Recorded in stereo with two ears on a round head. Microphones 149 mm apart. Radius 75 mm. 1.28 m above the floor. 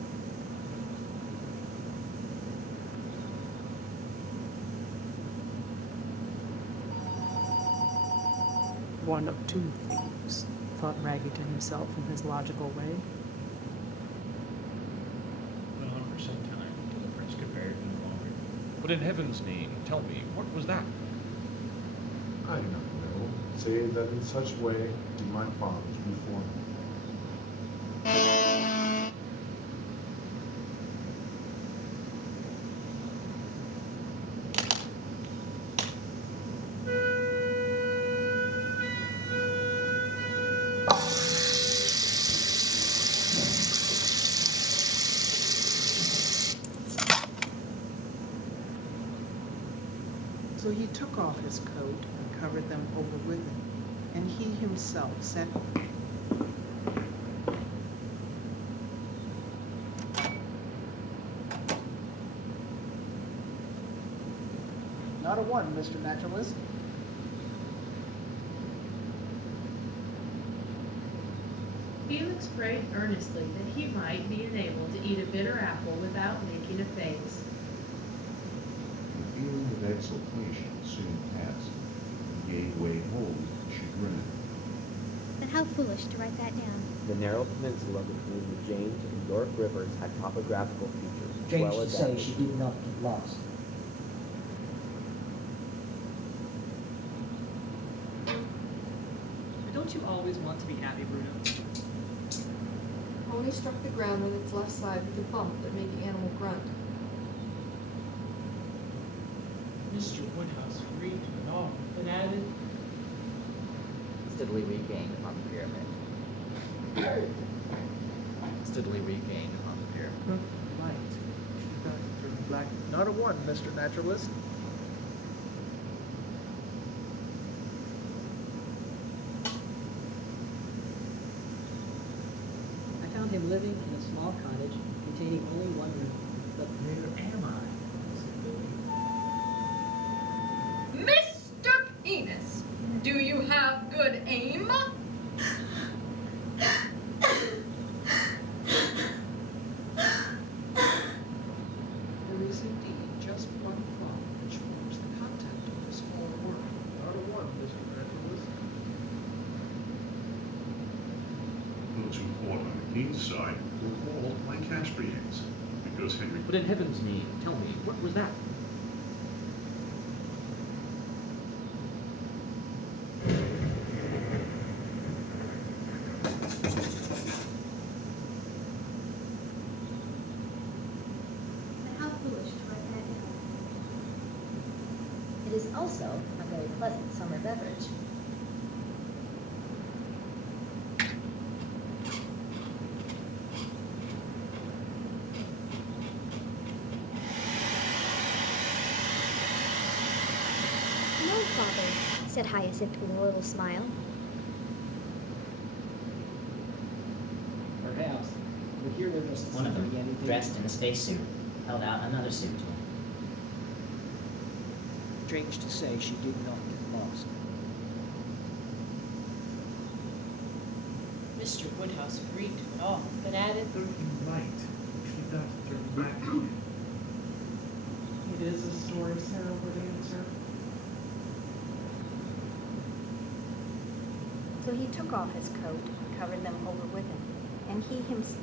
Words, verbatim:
One of two things, thought Raggy to himself in his logical way. one hundred percent time until the prince could bear it no longer. But in heaven's name, tell me, what was that? I do not know, save that in such way did my fathers before me. So he took off his coat and covered them over with it, and he himself sat. Not a one, Mister Naturalist. Felix prayed earnestly that he might be enabled to eat a bitter apple without making a face. The feeling of exultation soon passed, and gave way wholly to chagrin. But how foolish to write that down. The narrow peninsula between the James and York rivers had topographical features Strange well adapted. to say she did not get lost. Don't you always want to be happy, Bruno? Pony struck the ground on its left side with a bump that made the animal grunt. Mister Woodhouse reeked it all, but added, steadily regained upon the pyramid. Steadily regained upon the pyramid. Perfect light. She got through black. Not a one, Mister Naturalist. Him living in a small cottage containing only one room. But where am I? Mister Penis, do you have good aim? There is indeed just one problem which forms the content of this whole work. Not a one, Mister Naturalist. To report on the king's side were all my cash beatings, because Henry... But in heaven's name, tell me, what was that? But how foolish to write that down. It is also a very pleasant summer beverage. Said Hyacinth with a little smile. Perhaps, but here there doesn't One of them, anything dressed in a spacesuit, held out another suit to him. Strange to say, she did not get lost. Mister Woodhouse agreed to it all, but added, though he might, she got to turn back again. It is a story Sarah would answer. So he took off his coat and covered them over with it, and he himself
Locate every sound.
6.9 s a phone ringing: 70° right (ahead or behind), 5.5 m
9.0 s a woman speaking: 20° right (ahead or behind), 1.0 m
15.8 s a man speaking: 50° right (ahead or behind), 3.5 m
18.8 s a man speaking: 60° right (ahead or behind), 1.2 m
22.4 s a man speaking: 25° left (ahead or behind), 4 m
28.1 s a blender: 45° left (ahead or behind), 0.6 m
34.5 s a crack: 45° right (ahead or behind), 2.5 m
36.9 s a flute: 60° right (ahead or behind), 5.5 m
40.9 s a running tap: 20° right (ahead or behind), 0.5 m
46.6 s cutlery clinking: 5° left (ahead or behind), 0.6 m
50.6 s a woman speaking: 80° right, 1.6 m
55.5 s footsteps: 20° left (ahead or behind), 2.5 m; by 57.7 s 10° left (ahead or behind), 5 m
60.0 s a microwave: 45° right (ahead or behind), 0.9 m
65.2 s a man speaking: 30° right (ahead or behind), 2.5 m
72.1 s a woman speaking: 50° left (ahead or behind), 5.5 m
79.1 s a man speaking: 40° right (ahead or behind), 2.5 m
85.4 s a woman speaking: 50° left (ahead or behind), 0.7 m
87.1 s a man speaking: 20° left (ahead or behind), 1.1 m
91.5 s a man speaking: 15° right (ahead or behind), 2.5 m
98.3 s a violin: 75° right (ahead or behind), 1.0 m
99.7 s a man speaking: 85° left, 3.5 m
101.4 s a splash: 60° left (ahead or behind), 4.5 m
103.2 s a woman speaking: 25° left (ahead or behind), 4.5 m
109.9 s a woman speaking: 60° right (ahead or behind), 2.5 m
114.3 s a man speaking: 5° left (ahead or behind), 1.5 m
116.5 s running footsteps: 50° right (ahead or behind), 9.5 m; by 118.5 s 40° right (ahead or behind), 8 m
118.7 s a man speaking: 75° left (ahead or behind), 1.5 m
120.3 s a man speaking: 85° right, 1.3 m
122.9 s a man speaking: 70° left (ahead or behind), 1.4 m
129.4 s a snare drum: 15° left (ahead or behind), 3.5 m
133.0 s a man speaking: 75° right (ahead or behind), 1.3 m
136.8 s a man speaking: 80° right, 3.5 m
138.8 s a flute: 80° left, 6 m
140.9 s a shout: 65° right (ahead or behind), 1.5 m
145.4 s crying: 35° right (ahead or behind), 10 m
152.3 s a woman speaking: 85° left, 5 m
156.9 s a man speaking: 60° left (ahead or behind), 6.5 m
161.9 s a man speaking: 70° right (ahead or behind), 6.5 m
166.5 s a man speaking: 80° left, 1.4 m
173.2 s a crack: 65° left (ahead or behind), 5.5 m
176.2 s writing: 70° left (ahead or behind), 7 m
181.8 s a woman speaking: 70° right (ahead or behind), 7 m
185.4 s a woman speaking: 15° right (ahead or behind), 5.5 m
191.0 s a squeak: 75° right (ahead or behind), 3 m
197.1 s a hair dryer: 45° right (ahead or behind), 2.5 m
201.2 s a woman speaking: 55° left (ahead or behind), 1.0 m
207.8 s a man speaking: 45° right (ahead or behind), 2.5 m
209.5 s a man speaking: 25° left (ahead or behind), 7.5 m
215.3 s a man speaking: 75° left (ahead or behind), 1.3 m
221.4 s a woman speaking: 40° right (ahead or behind), 3 m
223.7 s a man speaking: 75° left (ahead or behind), 3.5 m
226.0 s throat clearing: 5° left (ahead or behind), 2.5 m
228.3 s a woman speaking: 25° right (ahead or behind), 6.5 m
234.6 s a woman speaking: 10° left (ahead or behind), 2 m